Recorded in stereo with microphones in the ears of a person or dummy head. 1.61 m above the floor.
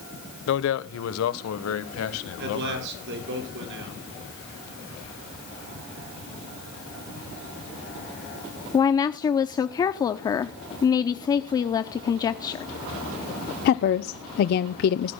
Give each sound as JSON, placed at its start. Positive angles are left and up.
{"t": 0.5, "sound": "a man speaking", "side_deg": 70, "distance_m": 1.1}
{"t": 2.4, "sound": "a man speaking", "side_deg": -65, "distance_m": 5.5}
{"t": 8.7, "sound": "a woman speaking", "side_deg": 25, "distance_m": 0.5}
{"t": 13.7, "sound": "a woman speaking", "side_deg": 55, "distance_m": 0.7}